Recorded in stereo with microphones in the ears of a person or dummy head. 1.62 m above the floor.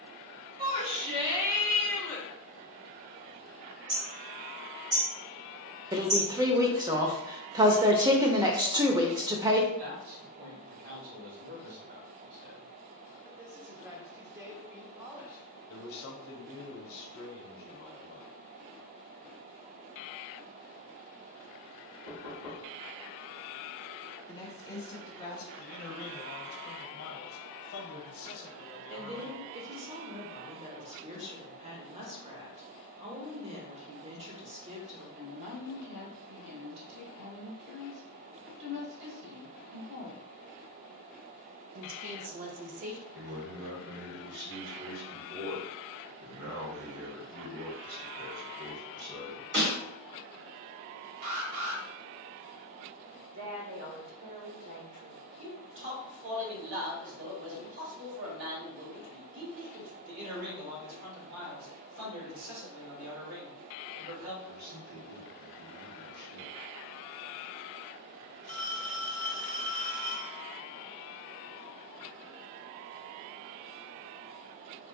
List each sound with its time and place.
0.6 s a shout: 45° right (ahead or behind), 1.0 m; by 2.2 s 20° left (ahead or behind), 0.9 m
3.9 s hammering: 10° right (ahead or behind), 1.5 m
5.9 s a woman speaking: 15° right (ahead or behind), 0.6 m
9.8 s a man speaking: 40° right (ahead or behind), 1.8 m
13.2 s a man speaking: 15° right (ahead or behind), 0.7 m
15.7 s a man speaking: 65° left (ahead or behind), 1.0 m
22.1 s knocking: 60° right (ahead or behind), 1.5 m
24.3 s a woman speaking: 20° left (ahead or behind), 0.8 m
25.6 s a man speaking: 80° left, 1.0 m
28.9 s a woman speaking: 30° right (ahead or behind), 0.8 m
35.2 s a woman speaking: 55° right (ahead or behind), 1.5 m
41.8 s a woman speaking: 40° right (ahead or behind), 0.5 m
43.1 s a man speaking: 80° right, 1.5 m
49.5 s a snare drum: 60° right (ahead or behind), 1.7 m
51.2 s an alarm: 50° right (ahead or behind), 1.3 m
53.3 s a woman speaking: 50° right (ahead or behind), 1.0 m
55.4 s a man speaking: 65° right (ahead or behind), 1.8 m
60.0 s a man speaking: 75° right (ahead or behind), 1.7 m
64.4 s a man speaking: 45° right (ahead or behind), 0.8 m
68.5 s a phone ringing: 10° left (ahead or behind), 1.4 m